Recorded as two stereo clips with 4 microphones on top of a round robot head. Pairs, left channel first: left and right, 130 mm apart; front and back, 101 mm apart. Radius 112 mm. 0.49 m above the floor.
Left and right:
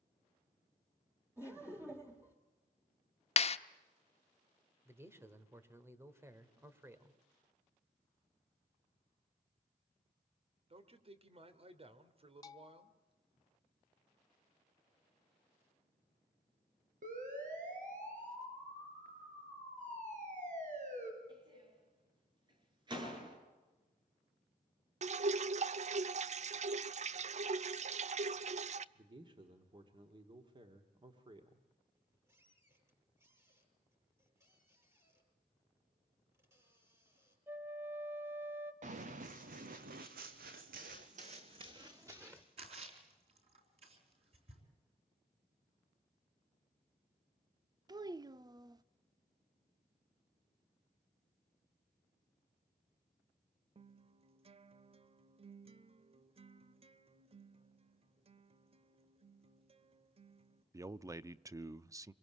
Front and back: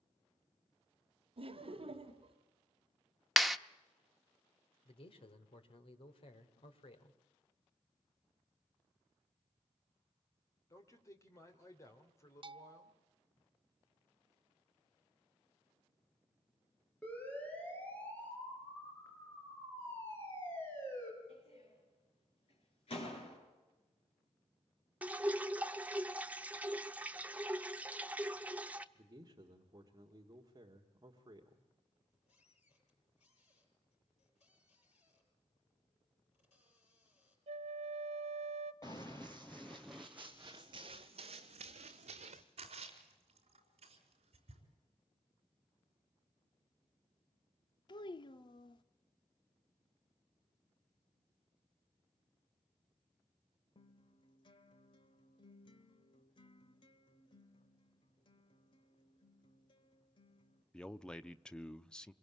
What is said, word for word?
The geishas, unfortunately, though fair, are frail. Don't you think he might lie down for a little while? The geishas, unfortunately, though fair, are frail. The old lady to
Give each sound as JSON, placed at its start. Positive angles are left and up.
{"t": 1.4, "sound": "laughter", "azimuth_deg": -165, "distance_m": 1.6}
{"t": 3.4, "sound": "a clap", "azimuth_deg": 90, "distance_m": 1.0}
{"t": 4.8, "sound": "a man speaking", "azimuth_deg": -20, "distance_m": 2.5}
{"t": 10.7, "sound": "a man speaking", "azimuth_deg": -55, "distance_m": 2.5}
{"t": 12.4, "sound": "a bell", "azimuth_deg": 150, "distance_m": 1.1}
{"t": 17.0, "sound": "a siren", "azimuth_deg": -80, "distance_m": 7.5}
{"t": 21.3, "sound": "a door slam", "azimuth_deg": -35, "distance_m": 6.5}
{"t": 25.0, "sound": "dripping", "azimuth_deg": -105, "distance_m": 0.6}
{"t": 28.9, "sound": "a man speaking", "azimuth_deg": -135, "distance_m": 1.9}
{"t": 31.9, "sound": "a squeak", "azimuth_deg": -20, "distance_m": 9.5}
{"t": 37.5, "sound": "a flute", "azimuth_deg": -165, "distance_m": 0.7}
{"t": 38.8, "sound": "running footsteps", "azimuth_deg": -65, "distance_m": 2.0}
{"t": 42.6, "sound": "a splash", "azimuth_deg": -140, "distance_m": 3.5}
{"t": 47.9, "sound": "a child speaking", "azimuth_deg": -35, "distance_m": 0.8}
{"t": 53.8, "sound": "a guitar", "azimuth_deg": -45, "distance_m": 0.8}
{"t": 60.7, "sound": "a man speaking", "azimuth_deg": -70, "distance_m": 0.7}